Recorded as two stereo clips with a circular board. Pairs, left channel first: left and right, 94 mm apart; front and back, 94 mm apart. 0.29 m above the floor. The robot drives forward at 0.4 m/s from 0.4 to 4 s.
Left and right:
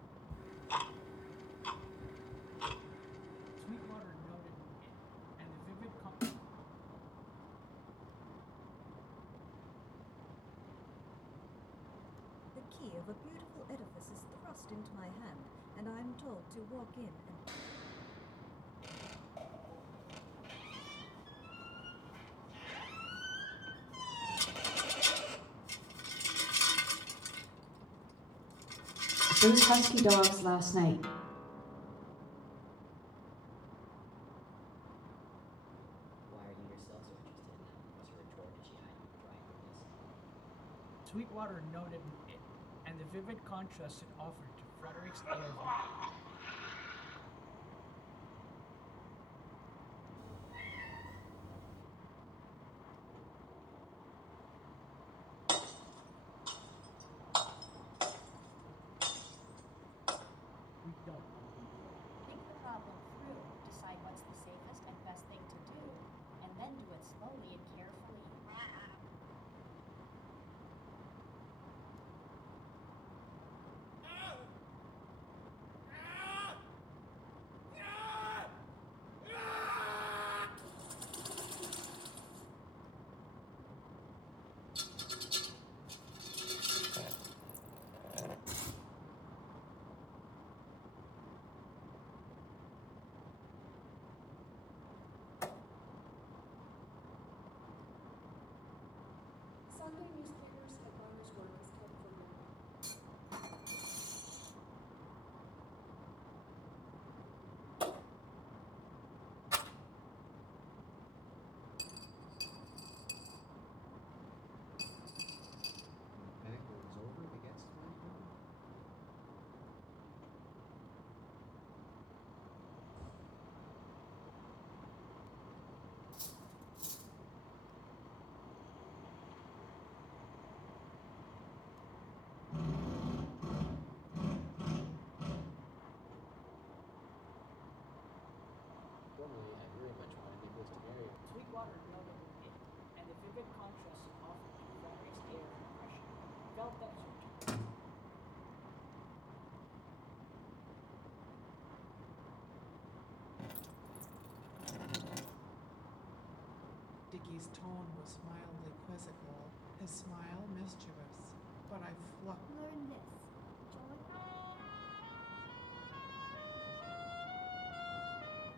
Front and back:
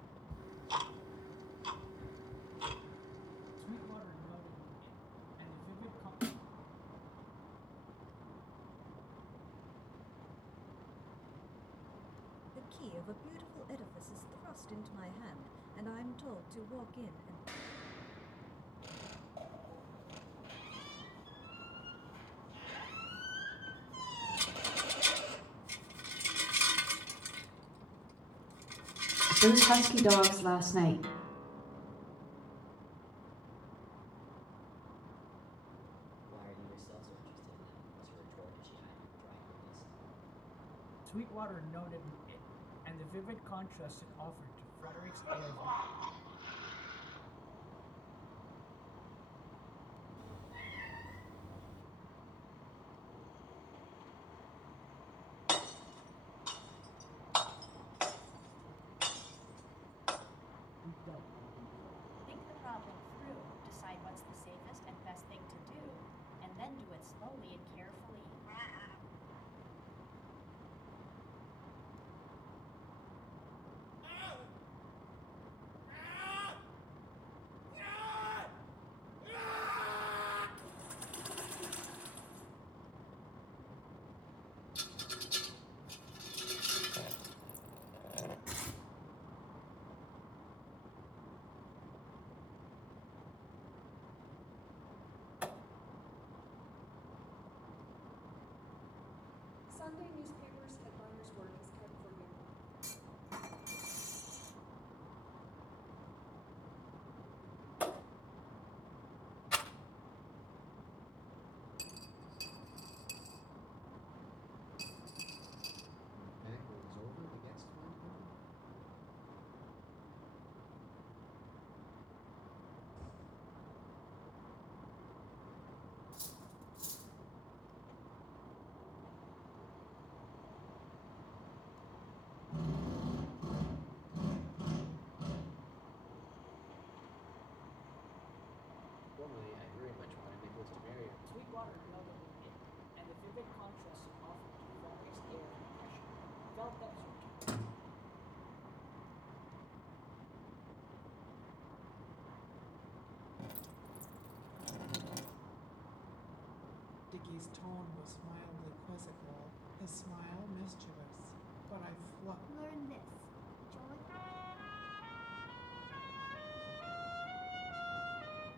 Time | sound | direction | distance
0.3 | ticking | 150° left | 0.7 m
3.6 | a man speaking | 175° left | 5 m
6.2 | a snare drum | 130° left | 1.1 m
12.6 | a woman speaking | 125° left | 1.3 m
17.5 | an explosion | 115° right | 3.5 m
18.8 | a squeak | straight behind | 4 m
24.4 | a rattle | 135° left | 0.8 m
29.3 | a woman speaking | 110° right | 2 m
31.0 | a guitar | 175° left | 1.2 m
36.2 | a man speaking | 160° right | 5.5 m
41.1 | a man speaking | 5° right | 1.3 m
44.8 | a cough | 160° left | 8 m
50.2 | a cat meowing | 150° right | 4 m
55.5 | hammering | 105° right | 2.5 m
60.8 | a man speaking | 165° left | 5 m
62.3 | a woman speaking | 90° right | 2.0 m
68.5 | a cat meowing | 60° right | 0.8 m
74.0 | a scream | 155° right | 5.5 m
80.6 | a bird | 105° right | 8 m
84.8 | a rattle | 105° right | 3.5 m
87.0 | dripping | 50° right | 1.1 m
88.5 | tearing paper | 105° right | 3.5 m
95.4 | a thud | 115° left | 0.6 m
99.7 | a woman speaking | 125° right | 9 m
102.8 | a clunk | 130° right | 0.8 m
107.8 | a thud | 110° right | 2.5 m
109.5 | a rattle | 75° right | 1.4 m
111.8 | a dropped coin | 135° right | 1.9 m
116.2 | a man speaking | 160° right | 2 m
123.0 | an explosion | 80° right | 1.1 m
126.1 | cutlery clinking | 170° right | 4.5 m
132.5 | a drill | 170° left | 8 m
139.2 | a man speaking | 130° right | 6 m
141.3 | a man speaking | 160° right | 7.5 m
147.4 | a door slam | 175° right | 2.5 m
153.4 | dripping | 170° left | 2.0 m
157.1 | a woman speaking | 175° right | 3.5 m
162.5 | a woman speaking | 95° right | 2.5 m
164.1 | a trumpet | 120° right | 8.5 m